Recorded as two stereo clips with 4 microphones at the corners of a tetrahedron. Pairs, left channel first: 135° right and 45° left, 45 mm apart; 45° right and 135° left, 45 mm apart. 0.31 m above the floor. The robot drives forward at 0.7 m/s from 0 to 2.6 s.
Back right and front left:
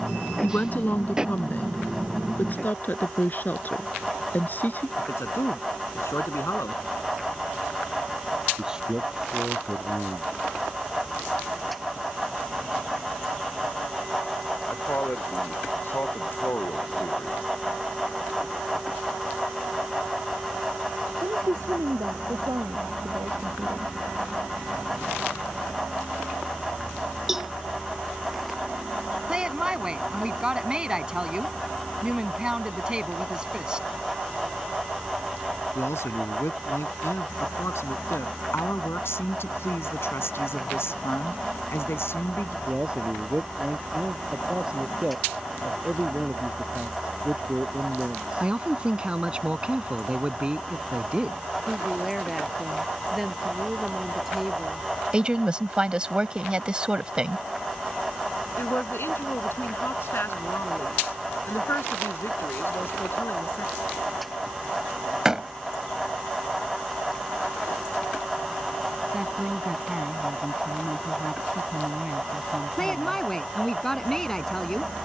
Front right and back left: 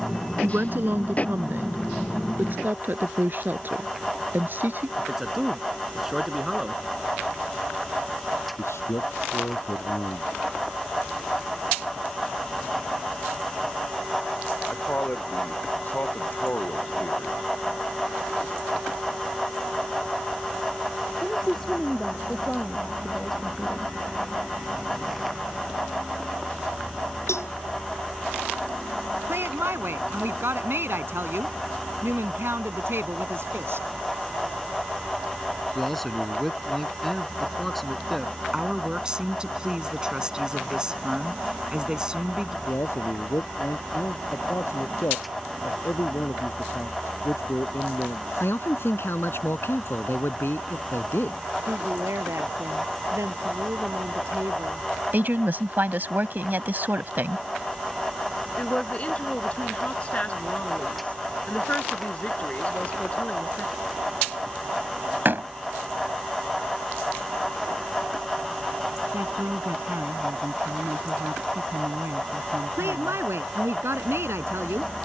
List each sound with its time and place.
0.4 s a woman speaking: 175° left
5.0 s a man speaking: 145° right
8.6 s a man speaking: 30° right
14.7 s a man speaking: 95° right
21.2 s a woman speaking: 40° left
27.3 s a cowbell: 35° right
29.3 s a woman speaking: 115° left
35.8 s a man speaking: 130° right
38.5 s a woman speaking: 155° right
42.7 s a man speaking: 25° right
48.4 s a man speaking: 20° right
51.7 s a woman speaking: 130° left
55.1 s a woman speaking: 105° left
58.6 s a woman speaking: 105° right
65.2 s a door slam: 115° left
69.1 s a woman speaking: 120° left
72.8 s a woman speaking: 145° left